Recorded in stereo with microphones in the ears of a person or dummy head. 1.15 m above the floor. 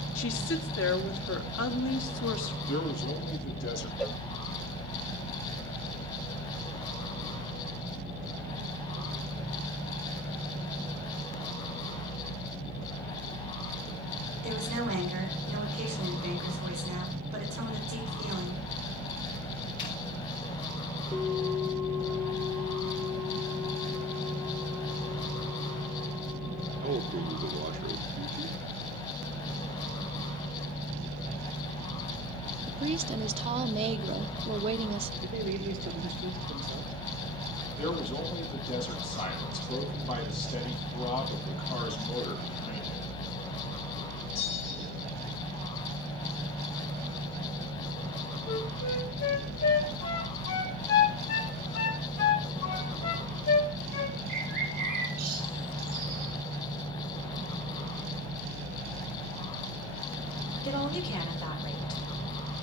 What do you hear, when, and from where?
0.1 s a woman speaking: 75° left (ahead or behind), 2.5 m
2.7 s a man speaking: 60° left (ahead or behind), 2 m
4.0 s a cowbell: 5° left (ahead or behind), 0.6 m
14.4 s a woman speaking: 40° right (ahead or behind), 9 m
19.8 s chewing: 35° left (ahead or behind), 7.5 m
21.1 s a bell: 15° left (ahead or behind), 3 m
26.8 s a man speaking: 40° right (ahead or behind), 1.2 m
32.7 s a woman speaking: 30° right (ahead or behind), 0.7 m
35.2 s a man speaking: 45° right (ahead or behind), 3 m
37.8 s a man speaking: 35° left (ahead or behind), 5.5 m
44.4 s a bell: 45° left (ahead or behind), 6 m
48.5 s a flute: 70° left (ahead or behind), 4.5 m
54.3 s a bird: 55° right (ahead or behind), 8.5 m
60.6 s a woman speaking: 30° left (ahead or behind), 6 m